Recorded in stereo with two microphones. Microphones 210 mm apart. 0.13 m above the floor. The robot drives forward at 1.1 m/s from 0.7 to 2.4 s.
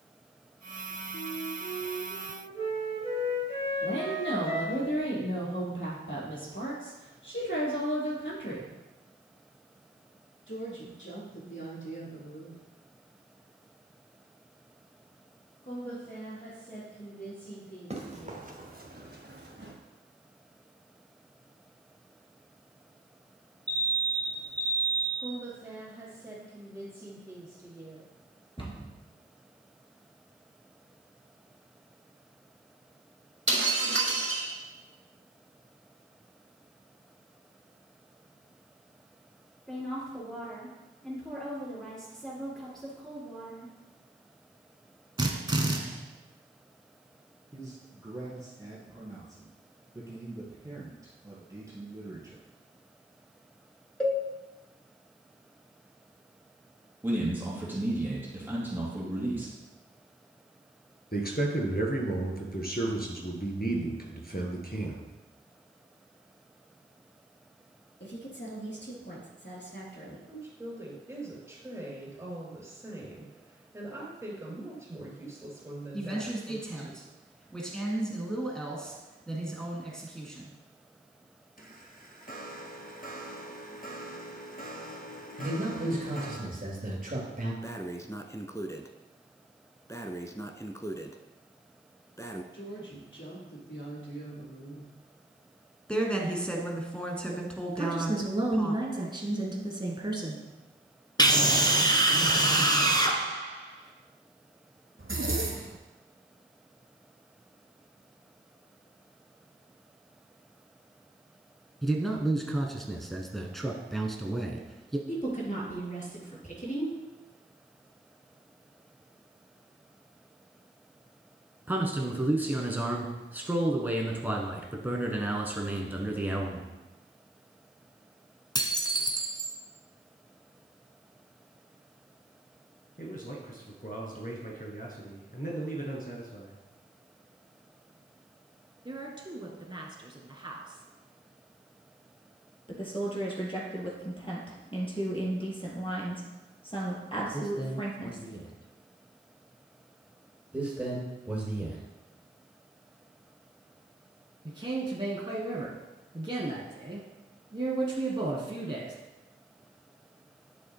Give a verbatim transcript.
Land no, mother, there ain't no home path but Miss Parks. She drives all over the country. Georgie jumped at the idea of the move. Combeferre has said convincing things to me. Combeferre has said convincing things to you. Drain off the water and pour over the rice several cups of cold water. His grass ad parnassum became the parent of etude literature. Williams offered to mediate if Antonov were released. They expected at every moment that their services would be needed to defend the camp. If you could settle these two points satisfactorily. Building is a trade all the same, and I think a much more useless one than... He ventures the attempt, which ends in little else than his own execution. He did not lose consciousness as the truck bounced. Batteries not included. Batteries not included. Battery. Georgie jumped at the idea of the move. There then, he said, when the florins had been told down on consciousness alone unites actions into the same person. He did not lose consciousness as the truck bounced away. Yet people could not be arrested for picketing. Coniston, with Lucy on his arm, strolled away in the twilight, but Bernard and Alice remained under the elm. It was like Christopher Quarles to raise my curiosity, and then to leave it unsatisfied. There are two of the masters in the house. But the soldier is rejected with contempt in two indecent lines, sung with absolute frankness. This then was the end. We came to Banquet River again that day, near which we abode a few days.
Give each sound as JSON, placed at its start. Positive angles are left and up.
{"t": 1.1, "sound": "a flute", "side_deg": 40, "distance_m": 1.5}
{"t": 3.8, "sound": "a woman speaking", "side_deg": 65, "distance_m": 4.0}
{"t": 10.5, "sound": "a woman speaking", "side_deg": 65, "distance_m": 4.0}
{"t": 15.6, "sound": "a woman speaking", "side_deg": 40, "distance_m": 3.5}
{"t": 17.9, "sound": "running footsteps", "side_deg": -30, "distance_m": 2.5}
{"t": 23.7, "sound": "an alarm", "side_deg": -20, "distance_m": 2.5}
{"t": 25.2, "sound": "a woman speaking", "side_deg": -10, "distance_m": 2.5}
{"t": 28.6, "sound": "a cupboard door", "side_deg": 25, "distance_m": 2.0}
{"t": 33.5, "sound": "breaking glass", "side_deg": -70, "distance_m": 3.0}
{"t": 39.7, "sound": "a woman speaking", "side_deg": 5, "distance_m": 3.5}
{"t": 45.2, "sound": "a drill", "side_deg": -20, "distance_m": 1.0}
{"t": 47.5, "sound": "a man speaking", "side_deg": -15, "distance_m": 2.5}
{"t": 54.0, "sound": "a cowbell", "side_deg": 5, "distance_m": 1.2}
{"t": 57.0, "sound": "a man speaking", "side_deg": -10, "distance_m": 3.5}
{"t": 61.1, "sound": "a man speaking", "side_deg": 50, "distance_m": 1.9}
{"t": 68.0, "sound": "a woman speaking", "side_deg": 60, "distance_m": 2.5}
{"t": 70.3, "sound": "a woman speaking", "side_deg": -15, "distance_m": 2.5}
{"t": 75.9, "sound": "a man speaking", "side_deg": 5, "distance_m": 1.7}
{"t": 81.6, "sound": "a chime", "side_deg": 45, "distance_m": 1.2}
{"t": 85.4, "sound": "a man speaking", "side_deg": -40, "distance_m": 3.0}
{"t": 87.6, "sound": "breathing", "side_deg": 15, "distance_m": 0.6}
{"t": 92.5, "sound": "a woman speaking", "side_deg": 65, "distance_m": 4.0}
{"t": 95.9, "sound": "a woman speaking", "side_deg": 5, "distance_m": 1.2}
{"t": 97.8, "sound": "a woman speaking", "side_deg": -20, "distance_m": 1.4}
{"t": 101.2, "sound": "a scream", "side_deg": 20, "distance_m": 1.3}
{"t": 105.0, "sound": "a zipper", "side_deg": -80, "distance_m": 1.4}
{"t": 111.8, "sound": "a man speaking", "side_deg": 0, "distance_m": 1.1}
{"t": 115.1, "sound": "a woman speaking", "side_deg": 35, "distance_m": 2.5}
{"t": 121.7, "sound": "a man speaking", "side_deg": -10, "distance_m": 1.2}
{"t": 128.6, "sound": "dishes clattering", "side_deg": 20, "distance_m": 0.8}
{"t": 133.0, "sound": "a man speaking", "side_deg": 45, "distance_m": 1.4}
{"t": 138.8, "sound": "a woman speaking", "side_deg": -25, "distance_m": 1.5}
{"t": 142.7, "sound": "a woman speaking", "side_deg": 25, "distance_m": 2.5}
{"t": 147.3, "sound": "a man speaking", "side_deg": 20, "distance_m": 1.3}
{"t": 150.5, "sound": "a man speaking", "side_deg": -5, "distance_m": 2.5}
{"t": 154.4, "sound": "a man speaking", "side_deg": -25, "distance_m": 1.2}